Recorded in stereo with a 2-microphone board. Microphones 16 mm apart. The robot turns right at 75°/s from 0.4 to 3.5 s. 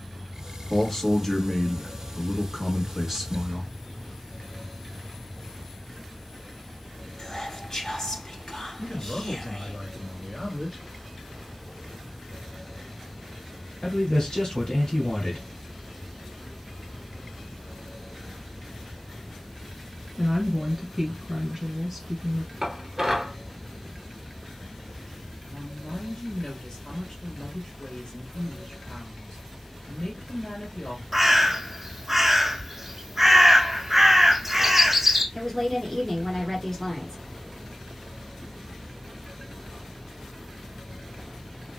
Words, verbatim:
All soldier made a little commonplace smile. You have just begun hearing. I believe that's just what Auntie wanted. And I'm going to peek Crime Joel, speaking of... Now, why did you notice how much the luggage weighs in English pounds? Make the man of your... It was late in the evening when I read these lines.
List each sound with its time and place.
0.7 s a man speaking: 20° left (ahead or behind), 1.1 m; by 3.7 s 20° right (ahead or behind), 1.1 m
7.2 s whispering: 30° left (ahead or behind), 1.3 m
8.8 s a man speaking: 5° left (ahead or behind), 1.7 m
13.8 s a man speaking: 40° left (ahead or behind), 2.5 m
20.2 s a woman speaking: 20° right (ahead or behind), 1.7 m
22.6 s dishes clattering: 25° right (ahead or behind), 1.1 m
25.5 s a woman speaking: 40° left (ahead or behind), 2.0 m
31.1 s a bird: 20° right (ahead or behind), 0.9 m
35.3 s a woman speaking: 30° left (ahead or behind), 1.7 m